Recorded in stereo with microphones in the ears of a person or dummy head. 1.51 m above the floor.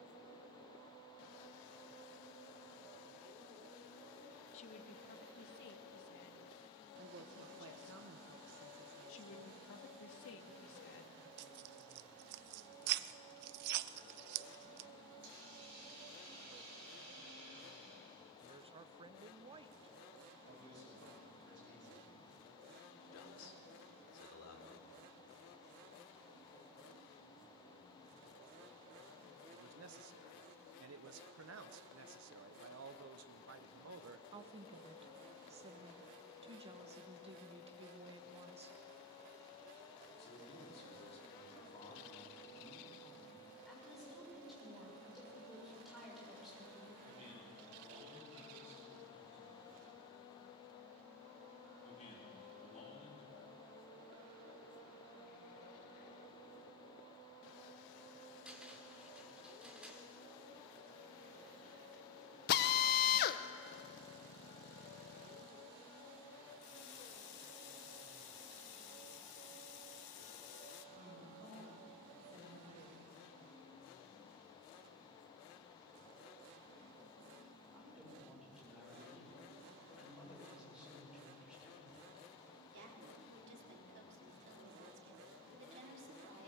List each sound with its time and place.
4.5 s a woman speaking: 30° left (ahead or behind), 1.1 m; by 8.0 s 70° left (ahead or behind), 3 m
7.0 s a woman speaking: 75° right (ahead or behind), 1.6 m
9.1 s a woman speaking: 65° left (ahead or behind), 2 m
11.4 s tearing paper: 60° right (ahead or behind), 0.6 m
15.2 s a hiss: 65° right (ahead or behind), 5 m
18.4 s a man speaking: 30° right (ahead or behind), 0.7 m
20.4 s a man speaking: 55° right (ahead or behind), 7.5 m
23.1 s a man speaking: 80° left, 3.5 m
29.5 s a man speaking: 80° right, 0.8 m
34.3 s a woman speaking: 30° right (ahead or behind), 1.1 m
40.2 s a man speaking: 30° left (ahead or behind), 4 m
43.7 s a woman speaking: centre (ahead or behind), 6.5 m
47.0 s a man speaking: 35° right (ahead or behind), 7 m
51.8 s a man speaking: 35° left (ahead or behind), 4 m
58.5 s a cupboard door: 5° right (ahead or behind), 1.5 m
62.5 s a drill: 45° left (ahead or behind), 0.8 m
66.6 s a running tap: 55° left (ahead or behind), 1.2 m
71.0 s a woman speaking: 40° right (ahead or behind), 7.5 m
77.7 s a man speaking: 5° right (ahead or behind), 6.5 m
82.7 s a woman speaking: 70° right (ahead or behind), 4 m